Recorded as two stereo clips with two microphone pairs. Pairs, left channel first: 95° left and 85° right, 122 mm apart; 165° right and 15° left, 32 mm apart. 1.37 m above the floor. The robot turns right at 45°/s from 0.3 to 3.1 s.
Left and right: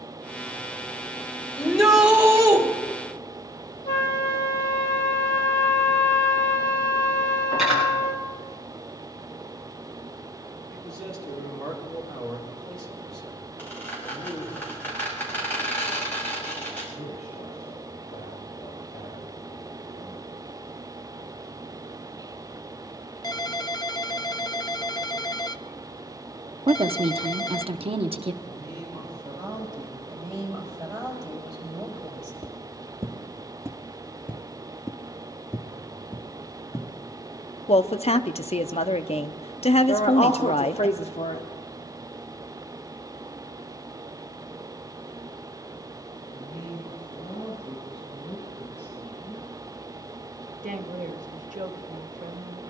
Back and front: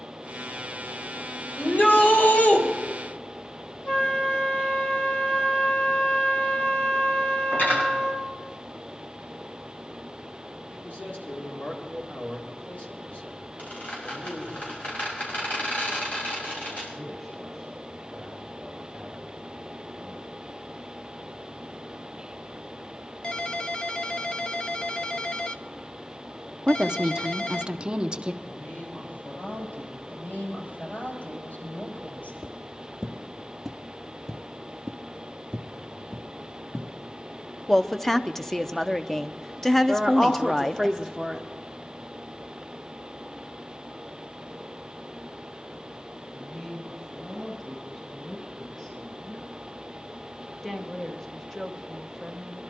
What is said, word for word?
No! He possessed a remarkable power of placing himself. What else meantime asked D'Artagnan to give? Name of Ferrante. Name of Ferrante was no cost. Wolf was happy to see his mother again, to have his there pony to ride. There are all sorts of phrases for it. Damn, Blair, this was joking.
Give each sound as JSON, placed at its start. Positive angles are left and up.
{"t": 1.6, "sound": "a shout", "azimuth_deg": 170, "distance_m": 2.5}
{"t": 3.9, "sound": "a flute", "azimuth_deg": 145, "distance_m": 2.5}
{"t": 7.5, "sound": "cutlery clinking", "azimuth_deg": -175, "distance_m": 8.0}
{"t": 10.7, "sound": "a man speaking", "azimuth_deg": 180, "distance_m": 4.0}
{"t": 13.6, "sound": "a squeak", "azimuth_deg": 170, "distance_m": 6.5}
{"t": 16.9, "sound": "a man speaking", "azimuth_deg": 120, "distance_m": 5.5}
{"t": 23.2, "sound": "a ringtone", "azimuth_deg": 150, "distance_m": 0.5}
{"t": 26.7, "sound": "a woman speaking", "azimuth_deg": -50, "distance_m": 0.7}
{"t": 28.4, "sound": "a woman speaking", "azimuth_deg": -145, "distance_m": 10.0}
{"t": 30.1, "sound": "a woman speaking", "azimuth_deg": -140, "distance_m": 7.0}
{"t": 32.4, "sound": "footsteps", "azimuth_deg": -45, "distance_m": 1.8}
{"t": 37.7, "sound": "a woman speaking", "azimuth_deg": 120, "distance_m": 0.6}
{"t": 39.9, "sound": "a woman speaking", "azimuth_deg": 120, "distance_m": 0.9}
{"t": 46.3, "sound": "a woman speaking", "azimuth_deg": 125, "distance_m": 9.0}
{"t": 50.6, "sound": "a woman speaking", "azimuth_deg": -80, "distance_m": 1.2}